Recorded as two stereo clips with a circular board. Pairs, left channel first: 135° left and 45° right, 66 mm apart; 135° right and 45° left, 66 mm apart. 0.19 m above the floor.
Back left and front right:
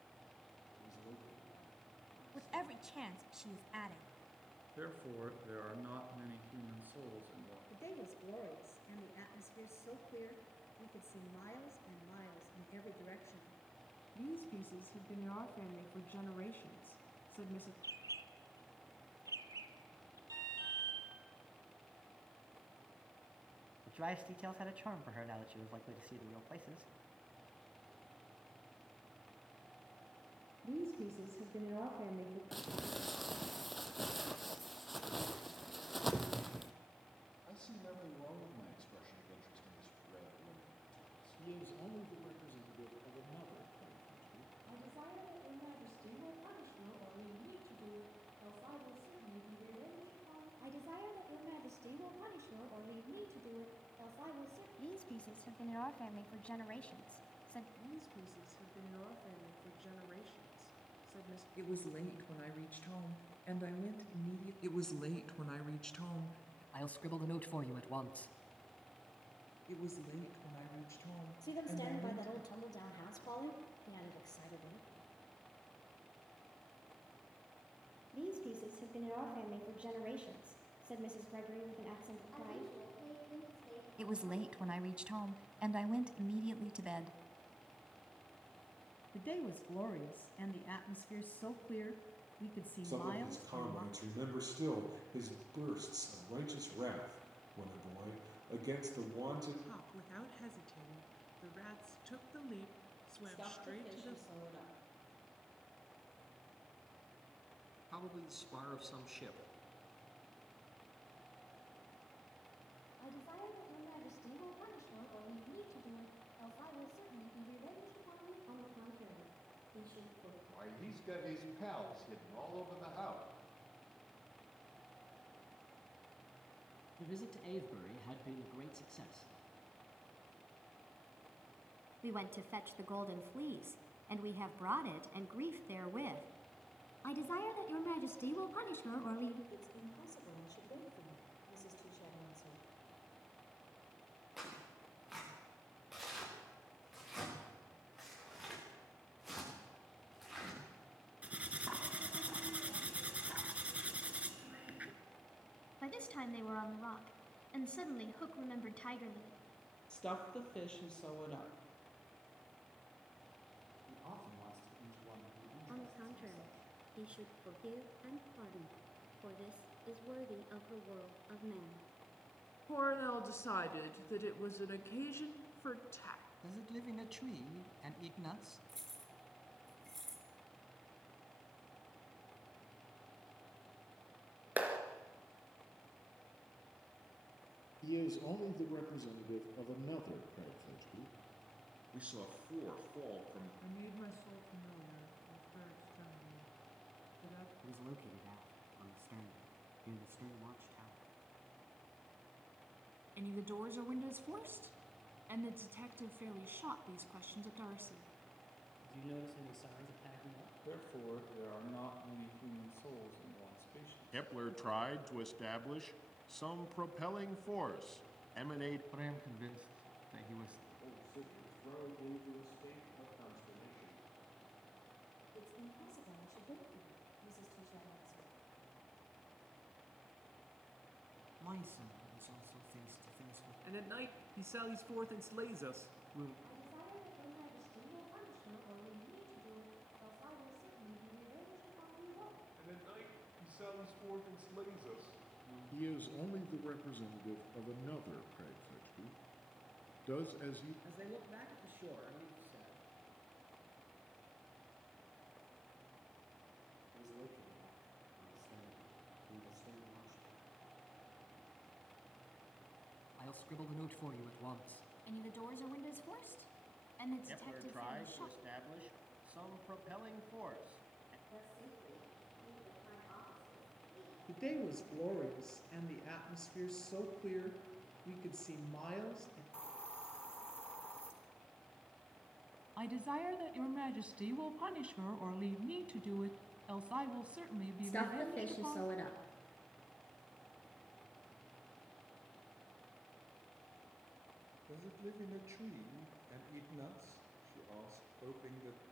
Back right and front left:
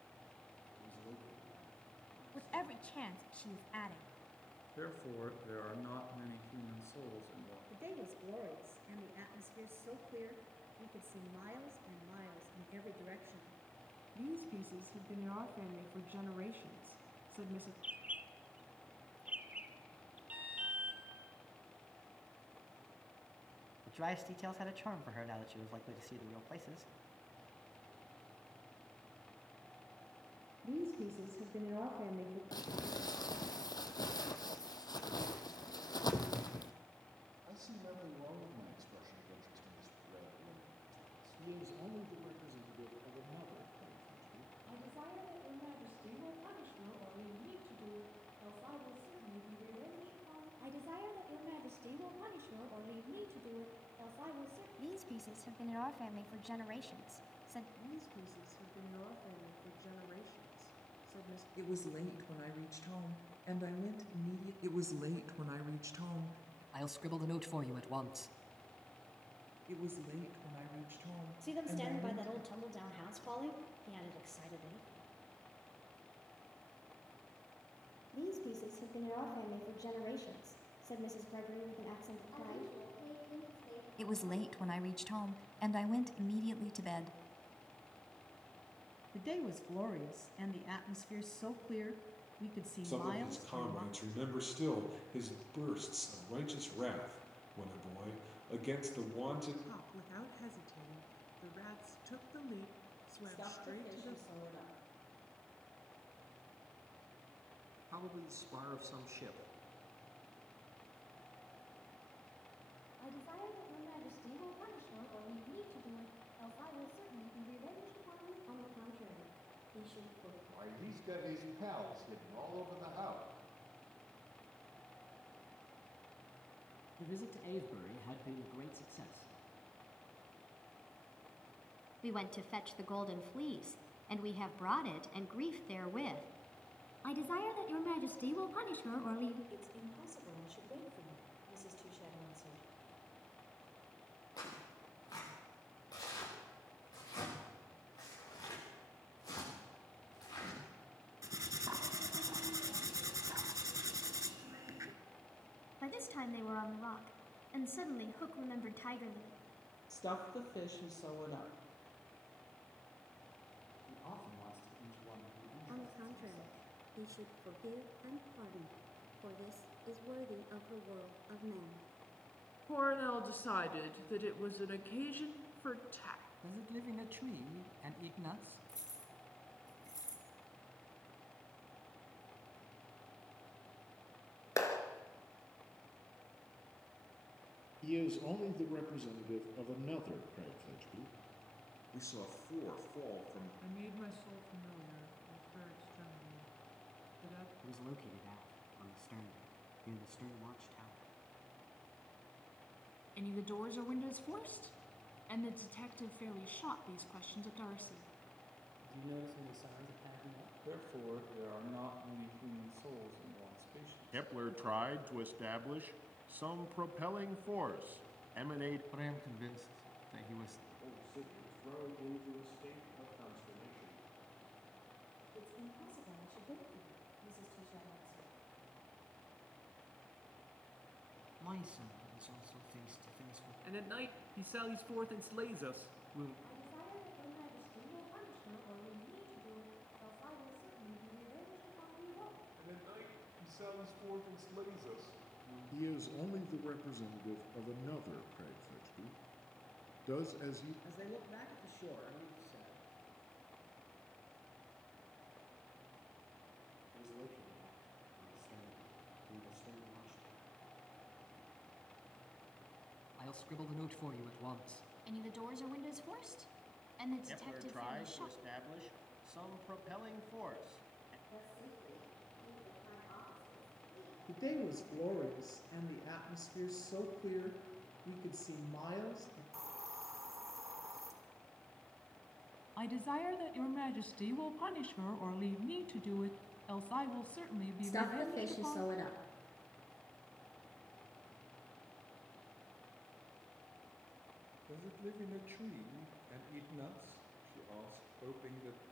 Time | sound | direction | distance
0.8 | a man speaking | 160° left | 6.5 m
2.3 | a woman speaking | 110° right | 1.0 m
4.8 | a man speaking | 100° right | 2.5 m
7.7 | a woman speaking | 95° left | 3.5 m
14.2 | a woman speaking | 90° left | 1.6 m
17.8 | a bird | 20° right | 0.7 m
20.3 | an alarm | 25° right | 5.5 m
23.9 | a man speaking | 40° right | 1.1 m
30.6 | a woman speaking | straight ahead | 3 m
32.5 | crumpling | 135° right | 1.5 m
37.5 | a man speaking | 55° left | 7.5 m
41.4 | a man speaking | 80° left | 5 m
44.7 | a woman speaking | 15° right | 7.5 m
50.6 | a woman speaking | 5° right | 4 m
54.8 | a woman speaking | 130° left | 1.0 m
57.8 | a woman speaking | 130° right | 2.5 m
61.6 | a woman speaking | 165° right | 2.5 m
64.6 | a woman speaking | 55° left | 1.9 m
66.7 | a man speaking | 125° left | 1.1 m
69.7 | a woman speaking | 100° left | 4.5 m
71.4 | a woman speaking | 140° left | 4.5 m
78.1 | a woman speaking | 115° right | 4 m
82.3 | a woman speaking | 140° right | 7.5 m
84.0 | a woman speaking | 65° right | 1.0 m
89.1 | a woman speaking | 150° left | 1.1 m
92.8 | a man speaking | 40° right | 5.5 m
99.7 | a woman speaking | 145° right | 2.0 m
103.2 | a woman speaking | 130° right | 6 m
107.9 | a man speaking | 40° left | 2.5 m
113.0 | a woman speaking | 175° left | 6.5 m
118.5 | a woman speaking | 40° right | 5.5 m
120.5 | a man speaking | 50° left | 8 m
127.0 | a man speaking | 150° right | 1.3 m
132.0 | a woman speaking | 65° right | 1.4 m
137.0 | a woman speaking | 175° left | 1.7 m
139.5 | a woman speaking | 125° left | 5 m
144.4 | tearing paper | 130° right | 9.5 m
151.2 | cutlery clinking | 20° left | 1.7 m
155.8 | a woman speaking | 160° right | 1.6 m
159.9 | a woman speaking | 150° right | 4 m
163.9 | a man speaking | 85° right | 6.5 m
165.7 | a woman speaking | 25° left | 2 m
172.7 | a woman speaking | 170° left | 1.8 m
176.4 | a man speaking | 35° left | 1.3 m
178.7 | keys jangling | 140° right | 2 m
184.6 | a clap | 105° right | 2.5 m
187.8 | a man speaking | 150° left | 3.5 m
191.9 | a man speaking | 110° right | 3 m
193.6 | a woman speaking | 140° left | 2.5 m
197.6 | a man speaking | 60° right | 1.4 m
203.2 | a woman speaking | 80° right | 1.5 m
208.8 | a man speaking | 50° left | 4 m
210.7 | a man speaking | 85° left | 5 m
214.1 | a man speaking | 55° left | 1.0 m
218.9 | a man speaking | 35° right | 1.3 m
220.7 | a man speaking | 150° left | 5.5 m
225.3 | a woman speaking | 175° left | 7 m
231.4 | a man speaking | 20° right | 2 m
233.6 | a man speaking | 10° right | 1.6 m
236.4 | a woman speaking | 80° right | 9 m
242.6 | a man speaking | 25° left | 7 m
245.7 | a man speaking | 165° right | 2.5 m
250.8 | a man speaking | 100° right | 3.5 m
256.9 | a man speaking | 35° right | 5 m
263.2 | a man speaking | 170° left | 1.3 m
265.1 | a woman speaking | 115° left | 1.5 m
267.3 | a man speaking | 20° right | 1.4 m
271.3 | a woman speaking | 140° right | 9.5 m
274.3 | a woman speaking | 145° right | 4 m
279.5 | a hiss | 80° left | 5 m
282.8 | a woman speaking | 90° right | 1.3 m
287.8 | a woman speaking | 160° right | 3.5 m
294.7 | a man speaking | 10° right | 4 m